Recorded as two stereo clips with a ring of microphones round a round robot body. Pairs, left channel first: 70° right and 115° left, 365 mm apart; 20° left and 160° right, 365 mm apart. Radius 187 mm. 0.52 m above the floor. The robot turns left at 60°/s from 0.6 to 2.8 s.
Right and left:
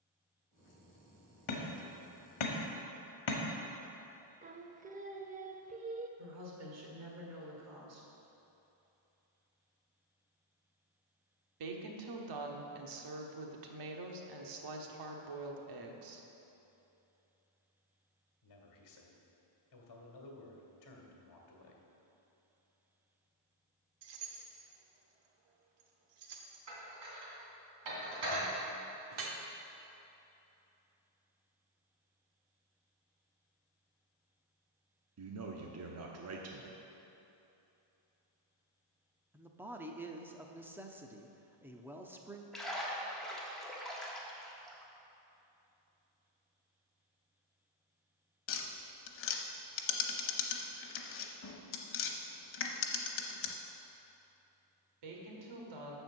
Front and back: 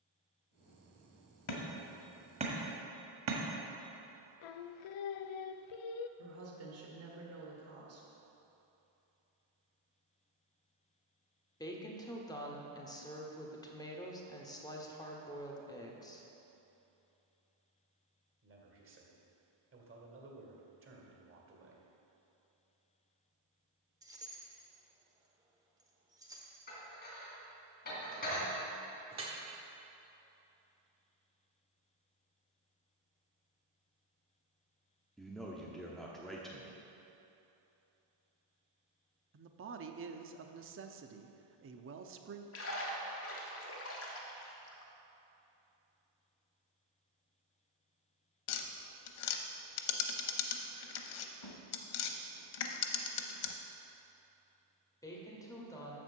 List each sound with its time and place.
1.5 s hammering: 30° right, 1.5 m; by 3.4 s 105° right, 1.5 m
4.4 s singing: 40° left, 0.5 m
6.2 s a woman speaking: 155° left, 2 m
11.6 s a woman speaking: 100° left, 1.2 m
18.4 s a man speaking: 100° right, 2 m
24.0 s keys jangling: 120° left, 1.2 m
26.7 s dishes clattering: 90° left, 3 m
29.1 s dripping: 130° left, 1.5 m
35.2 s a man speaking: 110° left, 0.9 m
39.3 s a man speaking: 170° right, 0.7 m
42.5 s a splash: 20° left, 1.4 m
48.5 s tapping: 10° right, 0.8 m
55.0 s a woman speaking: 105° left, 2.0 m